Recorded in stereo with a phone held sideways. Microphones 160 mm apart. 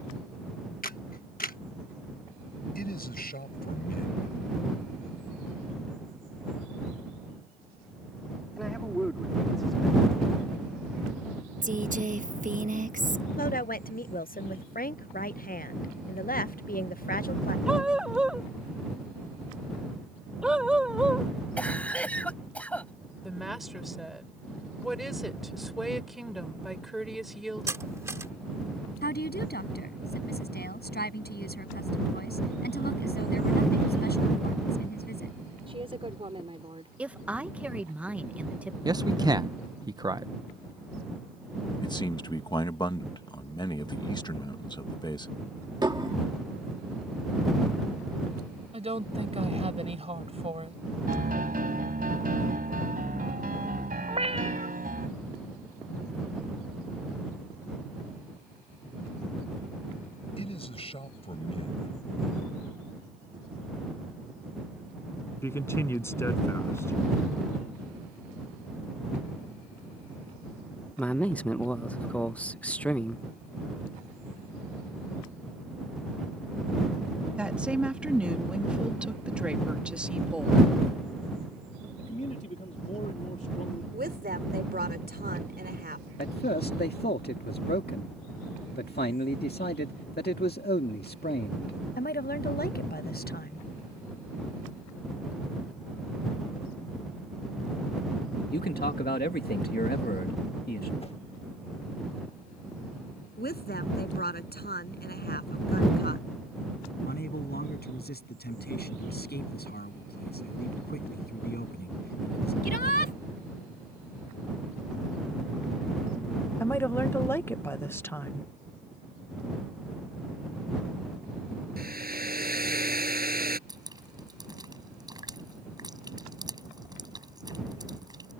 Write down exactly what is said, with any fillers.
It is a shop for men. Can I have a word with you, Missus Benton? D J Phoenix. Clodagh went to meet Wilson with frank right hand, in the left being the fragile clutch. The master said, "What is it to sway a kingdom by courteous yielding?" "How do you do, Doctor?" said Missus Dale, striving to use her accustomed voice, and to look as though there were nothing of special importance in his visit. "She is a good woman, my lord." "If I carried mine in the tip..." "Yes, we can," he cried. It seems to be quite abundant on many of the eastern mountains of the basin. "I don't think I have any heart for it." It is a shop for men. He continued steadfast. My amazement was, of course, extreme. That same afternoon, Wingfold took the draper to see Bull. The community becomes more and more strong. With them, they brought a ton and a half. At first, they thought it was broken, but finally decided that it was only sprained. I might have learned to like it by this time. "You can talk about everything to your Everard," he assured. With them, they brought a ton and a half of gun cotton. Unable longer to resist the temptation to escape this horrible place, I leaped quickly through the opening. "Get off!" I might have learned to like it by this time.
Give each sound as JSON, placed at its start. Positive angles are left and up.
{"t": 0.8, "sound": "a camera shutter", "side_deg": 65}
{"t": 2.8, "sound": "a man speaking", "side_deg": 70}
{"t": 8.6, "sound": "a man speaking", "side_deg": 0}
{"t": 11.6, "sound": "a woman speaking", "side_deg": -55}
{"t": 13.4, "sound": "a woman speaking", "side_deg": 65}
{"t": 17.7, "sound": "a dog barking", "side_deg": -5}
{"t": 21.6, "sound": "a cough", "side_deg": 10}
{"t": 23.2, "sound": "a woman speaking", "side_deg": 0}
{"t": 27.7, "sound": "cutlery clinking", "side_deg": -20}
{"t": 29.0, "sound": "a woman speaking", "side_deg": 85}
{"t": 35.7, "sound": "a woman speaking", "side_deg": -35}
{"t": 37.0, "sound": "a woman speaking", "side_deg": -10}
{"t": 38.9, "sound": "a man speaking", "side_deg": -25}
{"t": 41.8, "sound": "a man speaking", "side_deg": 25}
{"t": 45.8, "sound": "dishes clattering", "side_deg": -25}
{"t": 48.7, "sound": "a woman speaking", "side_deg": -40}
{"t": 51.1, "sound": "a piano", "side_deg": -65}
{"t": 54.1, "sound": "a cat meowing", "side_deg": -35}
{"t": 60.4, "sound": "a man speaking", "side_deg": 35}
{"t": 65.4, "sound": "a man speaking", "side_deg": 15}
{"t": 71.0, "sound": "a man speaking", "side_deg": 10}
{"t": 77.4, "sound": "a woman speaking", "side_deg": -5}
{"t": 82.0, "sound": "a man speaking", "side_deg": 50}
{"t": 83.9, "sound": "a woman speaking", "side_deg": -85}
{"t": 86.2, "sound": "a man speaking", "side_deg": 85}
{"t": 92.0, "sound": "a woman speaking", "side_deg": 75}
{"t": 98.5, "sound": "a man speaking", "side_deg": 75}
{"t": 101.0, "sound": "a whoosh", "side_deg": 40}
{"t": 103.4, "sound": "a woman speaking", "side_deg": 85}
{"t": 107.1, "sound": "a man speaking", "side_deg": 90}
{"t": 112.6, "sound": "a shout", "side_deg": 75}
{"t": 116.6, "sound": "a woman speaking", "side_deg": 15}
{"t": 121.8, "sound": "a hair dryer", "side_deg": -70}
{"t": 123.7, "sound": "dripping", "side_deg": -25}